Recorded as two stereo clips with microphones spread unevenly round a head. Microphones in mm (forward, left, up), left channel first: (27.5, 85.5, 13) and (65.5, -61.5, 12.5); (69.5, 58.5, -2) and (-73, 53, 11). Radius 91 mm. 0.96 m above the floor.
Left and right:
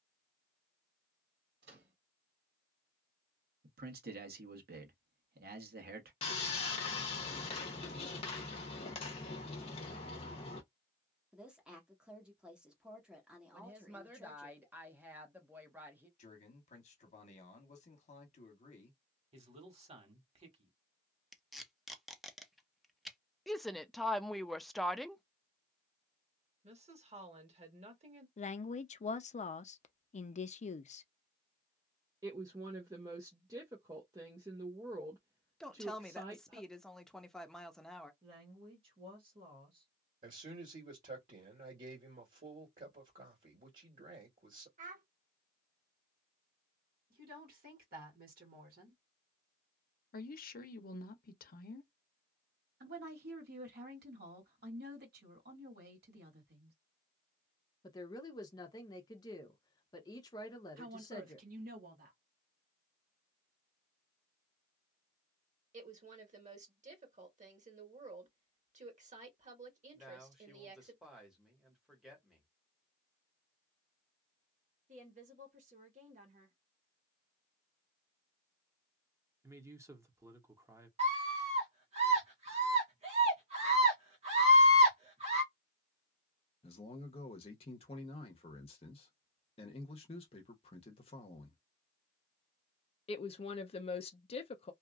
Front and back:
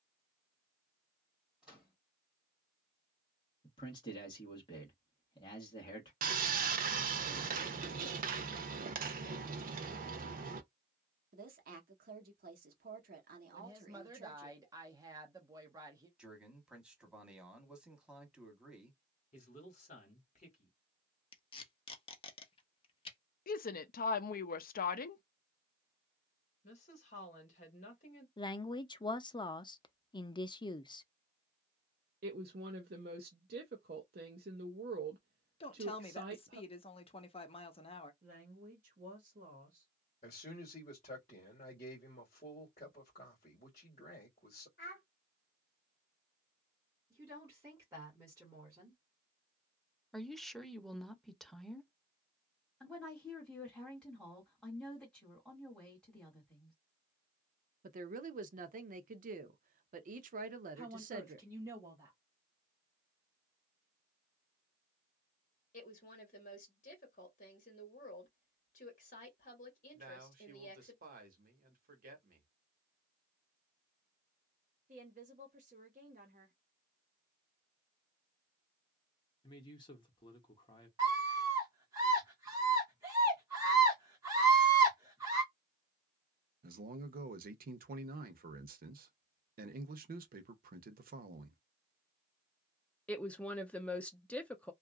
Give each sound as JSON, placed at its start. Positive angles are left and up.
{"t": 1.6, "sound": "a microwave", "azimuth_deg": -90, "distance_m": 1.9}
{"t": 3.6, "sound": "a man speaking", "azimuth_deg": -60, "distance_m": 1.2}
{"t": 6.2, "sound": "sawing", "azimuth_deg": 160, "distance_m": 0.7}
{"t": 11.3, "sound": "a woman speaking", "azimuth_deg": -160, "distance_m": 0.9}
{"t": 13.5, "sound": "a woman speaking", "azimuth_deg": -135, "distance_m": 0.8}
{"t": 16.2, "sound": "a man speaking", "azimuth_deg": 95, "distance_m": 1.1}
{"t": 19.3, "sound": "a man speaking", "azimuth_deg": -30, "distance_m": 1.6}
{"t": 21.3, "sound": "tape being pulled", "azimuth_deg": 15, "distance_m": 0.6}
{"t": 23.5, "sound": "a woman speaking", "azimuth_deg": 15, "distance_m": 0.5}
{"t": 26.6, "sound": "a woman speaking", "azimuth_deg": -35, "distance_m": 1.3}
{"t": 28.4, "sound": "a woman speaking", "azimuth_deg": 60, "distance_m": 0.6}
{"t": 32.2, "sound": "a woman speaking", "azimuth_deg": -145, "distance_m": 0.5}
{"t": 35.6, "sound": "a woman speaking", "azimuth_deg": 20, "distance_m": 0.8}
{"t": 38.2, "sound": "a woman speaking", "azimuth_deg": -130, "distance_m": 1.2}
{"t": 40.2, "sound": "a man speaking", "azimuth_deg": -45, "distance_m": 1.6}
{"t": 44.8, "sound": "a child speaking", "azimuth_deg": -40, "distance_m": 1.4}
{"t": 47.1, "sound": "a woman speaking", "azimuth_deg": -100, "distance_m": 1.9}
{"t": 50.1, "sound": "a woman speaking", "azimuth_deg": 90, "distance_m": 0.7}
{"t": 52.8, "sound": "a woman speaking", "azimuth_deg": -80, "distance_m": 1.7}
{"t": 57.8, "sound": "a woman speaking", "azimuth_deg": 170, "distance_m": 0.6}
{"t": 60.8, "sound": "a woman speaking", "azimuth_deg": -105, "distance_m": 1.1}
{"t": 65.7, "sound": "a woman speaking", "azimuth_deg": -40, "distance_m": 1.5}
{"t": 69.9, "sound": "a man speaking", "azimuth_deg": -165, "distance_m": 1.1}
{"t": 74.9, "sound": "a woman speaking", "azimuth_deg": -125, "distance_m": 1.0}
{"t": 79.4, "sound": "a man speaking", "azimuth_deg": -15, "distance_m": 1.0}
{"t": 81.0, "sound": "a scream", "azimuth_deg": -105, "distance_m": 1.2}
{"t": 86.6, "sound": "a man speaking", "azimuth_deg": 165, "distance_m": 0.8}
{"t": 93.1, "sound": "a woman speaking", "azimuth_deg": 75, "distance_m": 0.5}